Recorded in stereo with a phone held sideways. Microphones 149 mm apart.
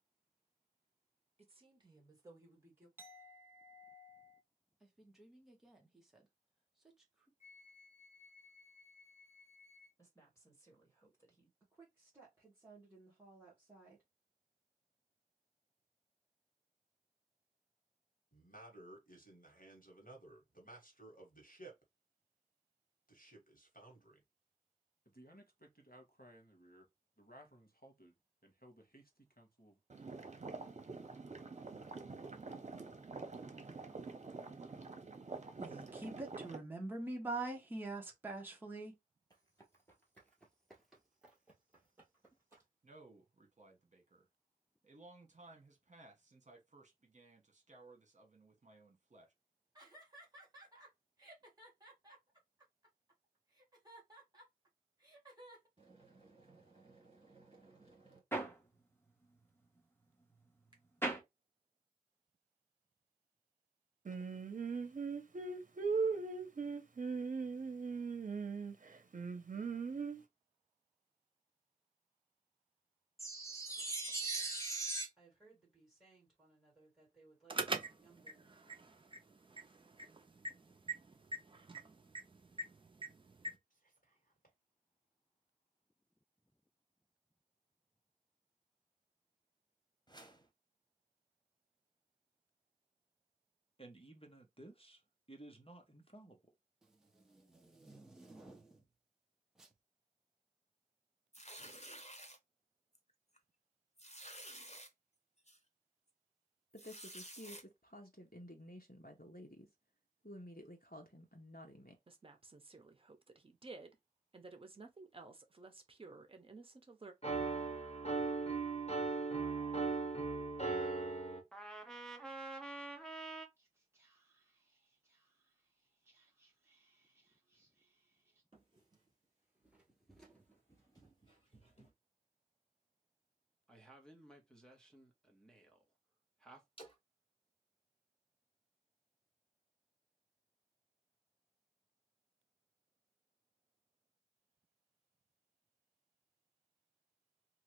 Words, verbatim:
It seemed to him as though he would be guilty. "I've been dreaming again," he said. "Such cr—" Miss Mapp sincerely hoped that he... A quick step had sounded in the hall outside. "Matter is in the hands of another, the master of the ship. The ship is foundering." At the unexpected outcry in the rear, the Raverns halted and held a hasty council of... "Will you keep it to remember me by?" he asked bashfully. "No," replied the baker. "A long time has passed since I first began to scour this oven with my own flesh." I've heard the bees saying to one another that they would like to be younger. And even at this, it is not infallible. But this was received with positive indignation by the ladies, who immediately called him a naughty man. Miss Mapp sincerely hoped that he did, and that it was nothing else of less pure and innocent allure. I have in my possession a nail. Half...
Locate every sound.
1.4 s a woman speaking: 45° right (ahead or behind), 0.9 m; by 2.9 s 15° right (ahead or behind), 1.9 m
3.0 s a clink: 15° right (ahead or behind), 0.6 m
4.8 s a woman speaking: centre (ahead or behind), 1.1 m
7.4 s a flute: 15° right (ahead or behind), 0.9 m
10.0 s a woman speaking: 20° left (ahead or behind), 1.6 m
11.6 s a woman speaking: 15° right (ahead or behind), 1.2 m
18.3 s a man speaking: 65° left (ahead or behind), 1.2 m
25.1 s a man speaking: 85° left, 0.9 m
29.9 s boiling: 50° right (ahead or behind), 0.6 m
35.6 s a woman speaking: 15° right (ahead or behind), 1.0 m
39.3 s running footsteps: 25° left (ahead or behind), 1.3 m; by 42.7 s 15° right (ahead or behind), 2 m
42.8 s a man speaking: 50° right (ahead or behind), 1.2 m
49.8 s laughter: 25° right (ahead or behind), 1.7 m
55.8 s boiling: 40° right (ahead or behind), 2.5 m
58.3 s hammering: 15° left (ahead or behind), 0.8 m
60.7 s a finger snap: 30° right (ahead or behind), 1.0 m
64.0 s singing: 60° right (ahead or behind), 0.5 m
73.2 s a chime: 20° left (ahead or behind), 0.9 m
75.2 s a woman speaking: centre (ahead or behind), 2 m
77.5 s an alarm: 35° right (ahead or behind), 0.5 m
83.7 s whispering: 65° left (ahead or behind), 1.2 m
90.1 s a whoosh: 30° left (ahead or behind), 0.6 m
93.8 s a man speaking: 40° left (ahead or behind), 0.7 m
96.8 s tape being pulled: 5° right (ahead or behind), 0.7 m
101.3 s tearing paper: 50° left (ahead or behind), 0.5 m
106.7 s a woman speaking: 80° left, 0.5 m
112.1 s a woman speaking: 40° right (ahead or behind), 0.6 m
117.2 s a piano: 45° left (ahead or behind), 0.7 m
121.5 s a trumpet: 5° left (ahead or behind), 0.5 m
123.6 s whispering: 15° right (ahead or behind), 1.2 m
128.5 s footsteps: 35° right (ahead or behind), 1.7 m; by 131.9 s 45° left (ahead or behind), 1.7 m
133.7 s a man speaking: 5° left (ahead or behind), 1.0 m
136.8 s a splash: 35° left (ahead or behind), 0.9 m